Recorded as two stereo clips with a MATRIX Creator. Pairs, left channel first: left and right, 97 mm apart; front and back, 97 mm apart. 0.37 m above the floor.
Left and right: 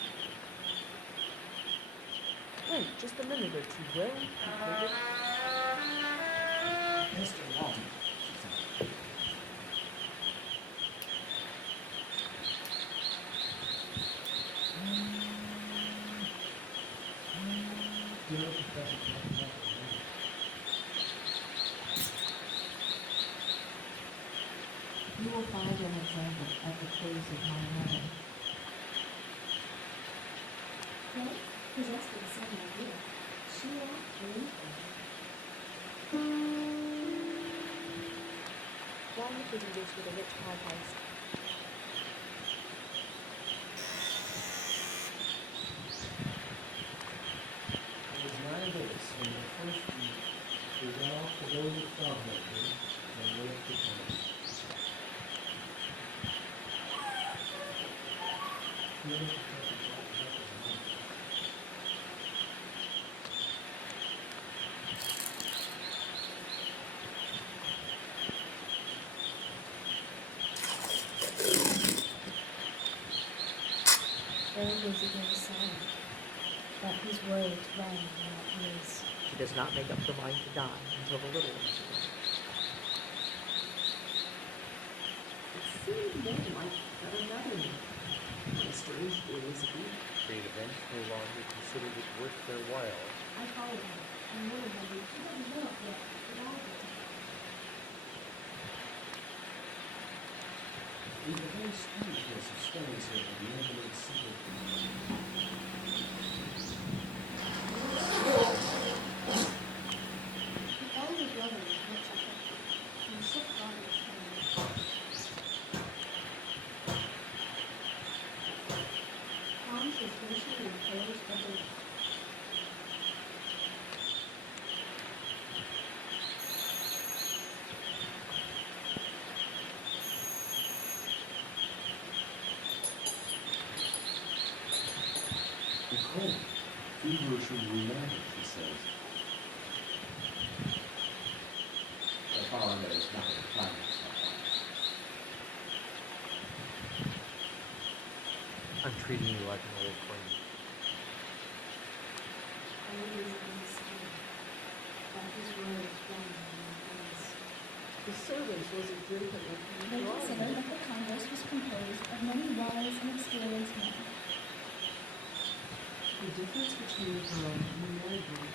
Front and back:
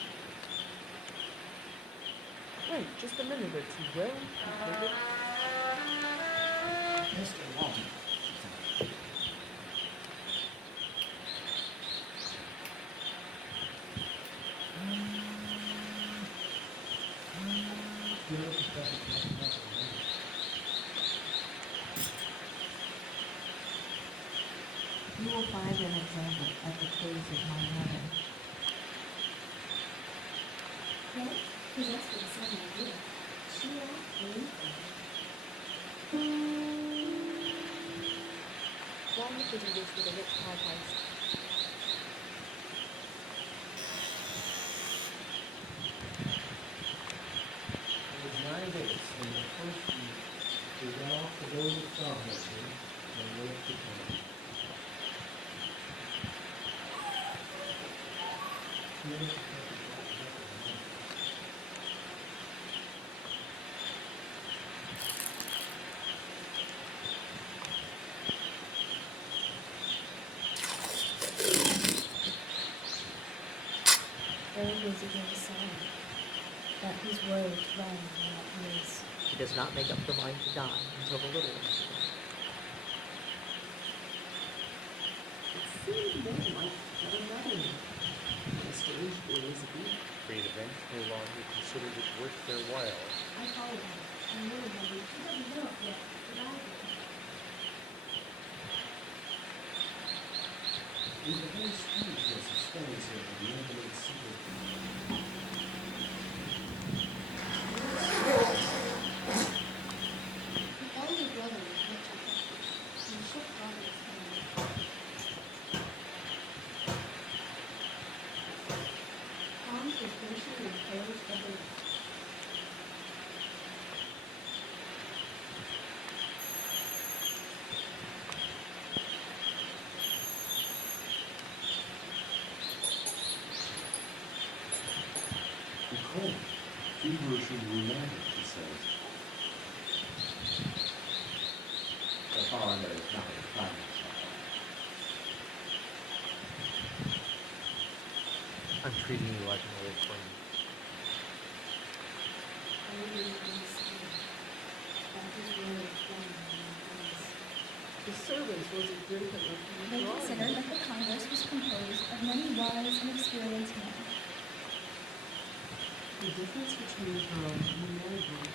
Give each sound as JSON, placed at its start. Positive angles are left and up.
{"t": 2.7, "sound": "a woman speaking", "azimuth_deg": -125, "distance_m": 1.2}
{"t": 4.4, "sound": "a trumpet", "azimuth_deg": -45, "distance_m": 5.0}
{"t": 7.1, "sound": "a man speaking", "azimuth_deg": 150, "distance_m": 3.0}
{"t": 8.8, "sound": "a finger snap", "azimuth_deg": 105, "distance_m": 1.5}
{"t": 14.6, "sound": "a phone buzzing", "azimuth_deg": 95, "distance_m": 1.6}
{"t": 18.3, "sound": "a man speaking", "azimuth_deg": -135, "distance_m": 4.5}
{"t": 22.0, "sound": "a clunk", "azimuth_deg": -150, "distance_m": 0.7}
{"t": 25.2, "sound": "a woman speaking", "azimuth_deg": 65, "distance_m": 2.5}
{"t": 31.1, "sound": "a woman speaking", "azimuth_deg": -90, "distance_m": 9.0}
{"t": 36.1, "sound": "a piano", "azimuth_deg": 155, "distance_m": 2.0}
{"t": 39.2, "sound": "a woman speaking", "azimuth_deg": 45, "distance_m": 1.3}
{"t": 43.8, "sound": "a buzzer", "azimuth_deg": -145, "distance_m": 4.5}
{"t": 48.1, "sound": "a man speaking", "azimuth_deg": -110, "distance_m": 2.5}
{"t": 50.8, "sound": "a man speaking", "azimuth_deg": -105, "distance_m": 7.5}
{"t": 56.9, "sound": "a squeak", "azimuth_deg": -155, "distance_m": 2.0}
{"t": 59.0, "sound": "a man speaking", "azimuth_deg": -135, "distance_m": 4.5}
{"t": 65.0, "sound": "a crack", "azimuth_deg": -70, "distance_m": 1.6}
{"t": 70.6, "sound": "tape being pulled", "azimuth_deg": 95, "distance_m": 1.3}
{"t": 74.5, "sound": "a woman speaking", "azimuth_deg": -135, "distance_m": 2.0}
{"t": 79.3, "sound": "a man speaking", "azimuth_deg": -60, "distance_m": 1.0}
{"t": 85.5, "sound": "a woman speaking", "azimuth_deg": 145, "distance_m": 4.5}
{"t": 90.3, "sound": "a man speaking", "azimuth_deg": 95, "distance_m": 1.0}
{"t": 93.4, "sound": "a woman speaking", "azimuth_deg": -35, "distance_m": 3.5}
{"t": 95.1, "sound": "a woman speaking", "azimuth_deg": -75, "distance_m": 7.5}
{"t": 101.2, "sound": "a man speaking", "azimuth_deg": -115, "distance_m": 6.5}
{"t": 104.5, "sound": "a zipper", "azimuth_deg": -70, "distance_m": 6.5}
{"t": 110.8, "sound": "a woman speaking", "azimuth_deg": -35, "distance_m": 3.0}
{"t": 114.6, "sound": "a door slam", "azimuth_deg": -80, "distance_m": 8.0}
{"t": 119.6, "sound": "a woman speaking", "azimuth_deg": -105, "distance_m": 6.5}
{"t": 126.4, "sound": "a doorbell", "azimuth_deg": -170, "distance_m": 3.5}
{"t": 132.8, "sound": "cutlery clinking", "azimuth_deg": -70, "distance_m": 5.5}
{"t": 135.9, "sound": "a man speaking", "azimuth_deg": -120, "distance_m": 7.5}
{"t": 142.3, "sound": "a man speaking", "azimuth_deg": -100, "distance_m": 9.0}
{"t": 148.8, "sound": "a man speaking", "azimuth_deg": 45, "distance_m": 1.0}
{"t": 152.9, "sound": "a woman speaking", "azimuth_deg": -170, "distance_m": 4.0}
{"t": 158.1, "sound": "a woman speaking", "azimuth_deg": 85, "distance_m": 1.4}
{"t": 159.9, "sound": "a woman speaking", "azimuth_deg": 85, "distance_m": 3.0}
{"t": 166.2, "sound": "a woman speaking", "azimuth_deg": -120, "distance_m": 3.5}